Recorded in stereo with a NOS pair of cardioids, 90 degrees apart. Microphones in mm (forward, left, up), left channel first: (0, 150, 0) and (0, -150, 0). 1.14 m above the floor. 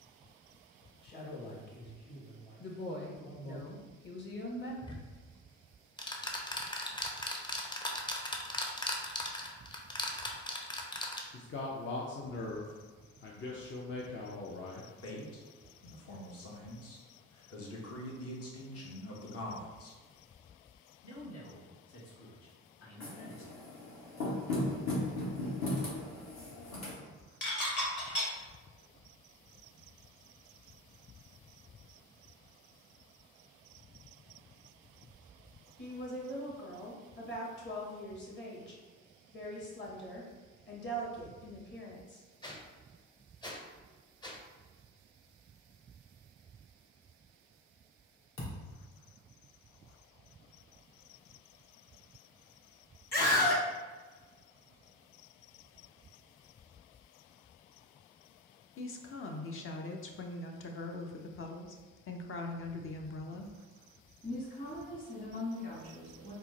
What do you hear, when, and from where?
1.0 s a man speaking: 35° left, 1.5 m
2.6 s a woman speaking: 40° left, 1.1 m
4.8 s ticking: 15° left, 0.6 m
11.3 s a man speaking: 40° left, 0.6 m
15.0 s a man speaking: 55° left, 1.3 m
21.0 s a man speaking: 65° left, 1.5 m
23.0 s knocking: 60° left, 1.6 m
27.4 s dishes clattering: 35° left, 1.5 m
35.8 s a woman speaking: 35° left, 1.7 m
42.4 s a whoosh: 15° left, 0.7 m
48.4 s a thud: 60° left, 2.0 m
53.1 s a scream: 30° left, 2.0 m
58.8 s a woman speaking: 45° left, 0.7 m
64.2 s a woman speaking: 30° left, 1.6 m